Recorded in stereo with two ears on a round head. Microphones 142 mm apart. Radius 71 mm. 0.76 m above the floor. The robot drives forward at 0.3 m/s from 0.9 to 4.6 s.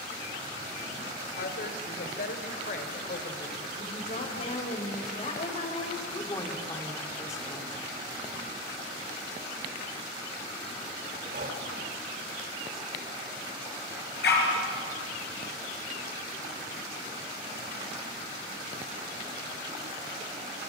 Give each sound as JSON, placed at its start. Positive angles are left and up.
{"t": 1.4, "sound": "a woman speaking", "side_deg": 60, "distance_m": 3.0}
{"t": 3.8, "sound": "a woman speaking", "side_deg": 40, "distance_m": 4.5}
{"t": 6.1, "sound": "a woman speaking", "side_deg": 20, "distance_m": 2.5}
{"t": 11.3, "sound": "breathing", "side_deg": -50, "distance_m": 2.5}
{"t": 14.2, "sound": "a dog barking", "side_deg": 70, "distance_m": 5.5}